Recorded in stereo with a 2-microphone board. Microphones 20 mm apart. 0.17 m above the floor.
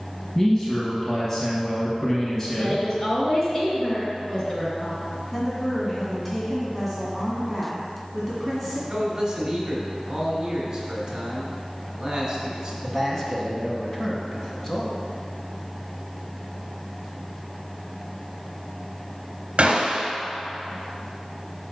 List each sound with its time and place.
0.3 s a man speaking: 15° left (ahead or behind), 1.3 m
2.6 s a woman speaking: 30° left (ahead or behind), 1.9 m
5.3 s a woman speaking: 5° left (ahead or behind), 1.7 m
8.9 s a man speaking: 30° right (ahead or behind), 1.6 m
12.8 s a man speaking: 25° left (ahead or behind), 1.6 m
19.6 s a gunshot: 55° right (ahead or behind), 1.3 m